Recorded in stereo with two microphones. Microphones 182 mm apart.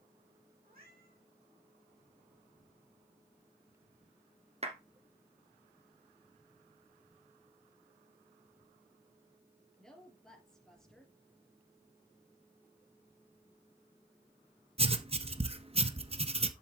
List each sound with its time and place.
0.6 s a cat meowing: 55° right (ahead or behind), 4.5 m
4.6 s a clap: 35° right (ahead or behind), 2 m
9.8 s a woman speaking: 5° left (ahead or behind), 3.5 m
14.8 s writing: 35° right (ahead or behind), 0.8 m